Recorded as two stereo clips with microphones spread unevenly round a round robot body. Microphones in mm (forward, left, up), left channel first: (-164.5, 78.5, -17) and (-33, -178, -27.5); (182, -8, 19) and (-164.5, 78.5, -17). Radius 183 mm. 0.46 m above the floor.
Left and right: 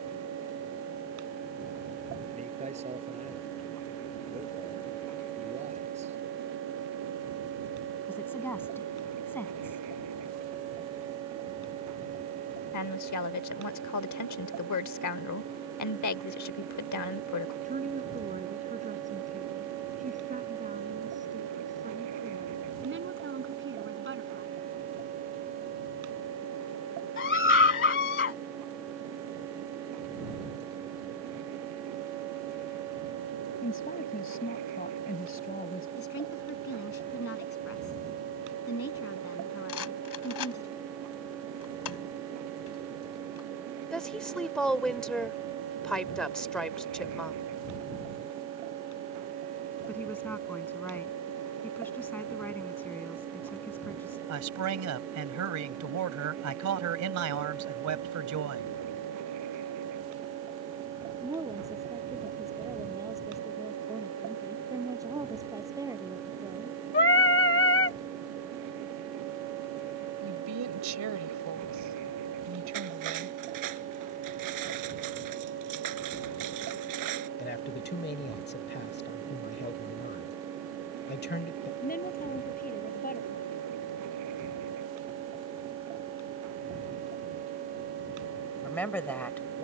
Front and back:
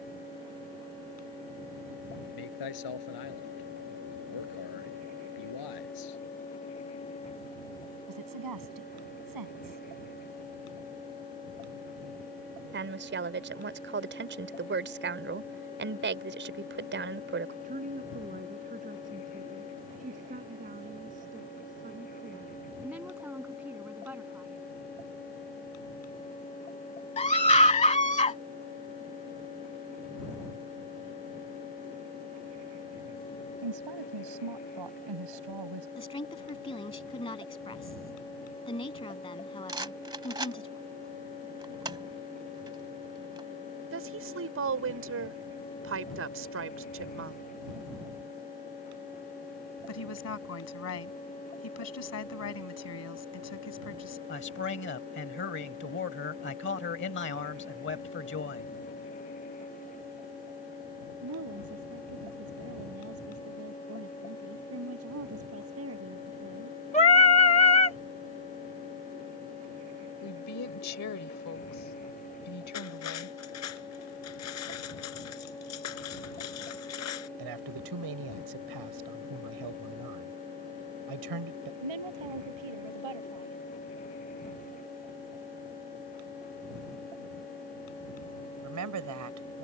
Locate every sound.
2.3 s a man speaking: 10° left
8.1 s a woman speaking: 160° right
12.7 s a woman speaking: 115° left
17.6 s a woman speaking: 125° right
22.8 s a woman speaking: 110° right
27.2 s a scream: 60° left
33.6 s a woman speaking: 175° left
36.0 s a woman speaking: 60° left
39.7 s a rattle: 90° left
43.9 s a woman speaking: 155° right
49.9 s a woman speaking: 35° left
54.3 s a man speaking: 75° right
61.2 s a woman speaking: 140° right
66.9 s singing: 60° left
70.2 s a woman speaking: 60° right
72.7 s cutlery clinking: 65° right
77.4 s a man speaking: 170° left
81.8 s a woman speaking: 175° left
88.6 s a woman speaking: 160° right